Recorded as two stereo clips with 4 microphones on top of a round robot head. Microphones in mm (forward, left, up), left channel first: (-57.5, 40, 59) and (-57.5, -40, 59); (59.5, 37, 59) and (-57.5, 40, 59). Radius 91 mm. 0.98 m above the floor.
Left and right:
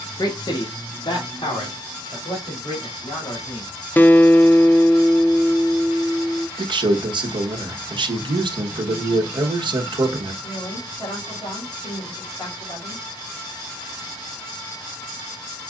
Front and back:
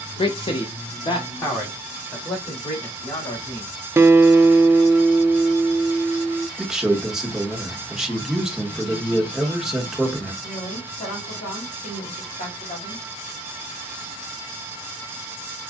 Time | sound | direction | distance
0.2 | a man speaking | 40° left | 0.6 m
4.0 | a guitar | 135° left | 0.6 m
6.6 | a man speaking | 95° right | 1.2 m
10.4 | a woman speaking | 20° left | 2.5 m